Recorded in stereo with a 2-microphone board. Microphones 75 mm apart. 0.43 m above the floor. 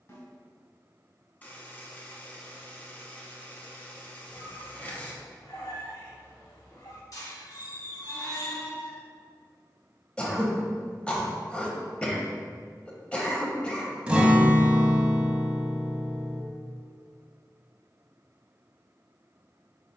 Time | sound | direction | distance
0.1 | a snare drum | 40° left (ahead or behind) | 1.4 m
1.4 | a buzzer | 25° left (ahead or behind) | 0.7 m
4.3 | a squeak | 60° left (ahead or behind) | 1.5 m
7.1 | a squeak | 60° left (ahead or behind) | 1.4 m
10.2 | throat clearing | 15° left (ahead or behind) | 0.6 m
14.1 | a guitar | 15° right (ahead or behind) | 0.6 m